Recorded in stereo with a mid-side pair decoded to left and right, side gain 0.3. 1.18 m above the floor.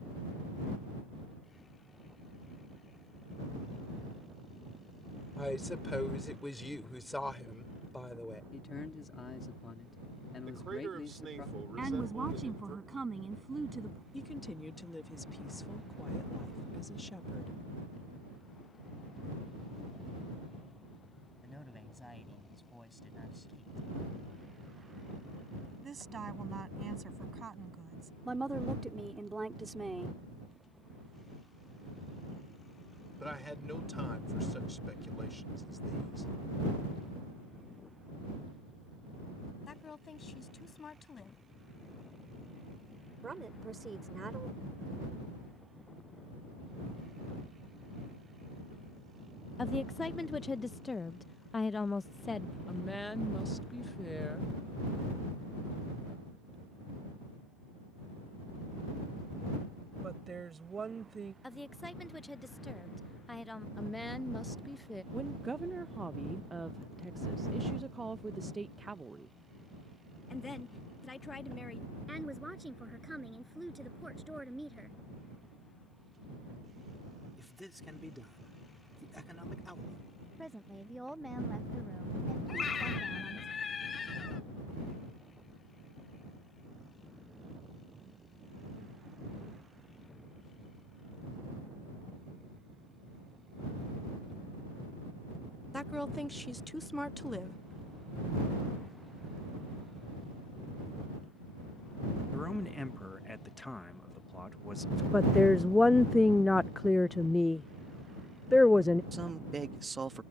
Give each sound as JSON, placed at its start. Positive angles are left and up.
{"t": 5.4, "sound": "a woman speaking", "azimuth_deg": 15}
{"t": 8.5, "sound": "a man speaking", "azimuth_deg": 55}
{"t": 10.5, "sound": "a man speaking", "azimuth_deg": -70}
{"t": 11.8, "sound": "a woman speaking", "azimuth_deg": -40}
{"t": 14.1, "sound": "a woman speaking", "azimuth_deg": 20}
{"t": 21.4, "sound": "a man speaking", "azimuth_deg": 10}
{"t": 25.8, "sound": "a woman speaking", "azimuth_deg": -60}
{"t": 28.2, "sound": "a woman speaking", "azimuth_deg": -25}
{"t": 33.2, "sound": "a man speaking", "azimuth_deg": 0}
{"t": 39.7, "sound": "a woman speaking", "azimuth_deg": 60}
{"t": 43.2, "sound": "a woman speaking", "azimuth_deg": -45}
{"t": 49.6, "sound": "a woman speaking", "azimuth_deg": 40}
{"t": 52.7, "sound": "a woman speaking", "azimuth_deg": 15}
{"t": 60.0, "sound": "a woman speaking", "azimuth_deg": -55}
{"t": 61.4, "sound": "a woman speaking", "azimuth_deg": 20}
{"t": 63.8, "sound": "a woman speaking", "azimuth_deg": 20}
{"t": 65.1, "sound": "a woman speaking", "azimuth_deg": -35}
{"t": 70.3, "sound": "a woman speaking", "azimuth_deg": 45}
{"t": 72.1, "sound": "a woman speaking", "azimuth_deg": -10}
{"t": 77.4, "sound": "a man speaking", "azimuth_deg": 10}
{"t": 80.4, "sound": "a woman speaking", "azimuth_deg": -10}
{"t": 82.5, "sound": "a scream", "azimuth_deg": 60}
{"t": 95.7, "sound": "a woman speaking", "azimuth_deg": 5}
{"t": 102.3, "sound": "a man speaking", "azimuth_deg": 20}
{"t": 105.1, "sound": "a woman speaking", "azimuth_deg": 25}
{"t": 109.1, "sound": "a man speaking", "azimuth_deg": -45}